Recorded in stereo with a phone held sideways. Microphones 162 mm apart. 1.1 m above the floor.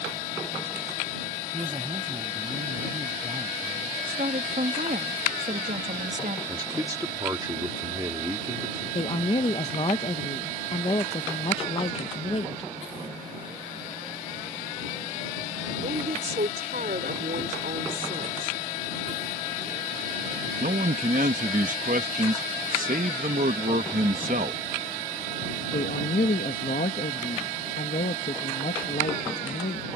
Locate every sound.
1.5 s a man speaking: 40° right (ahead or behind)
4.1 s a woman speaking: 65° right (ahead or behind)
6.5 s a man speaking: 25° right (ahead or behind)
8.9 s a woman speaking: 40° left (ahead or behind)
15.8 s a woman speaking: 70° right (ahead or behind)
20.6 s a man speaking: 65° right (ahead or behind)
25.7 s a woman speaking: 75° left (ahead or behind)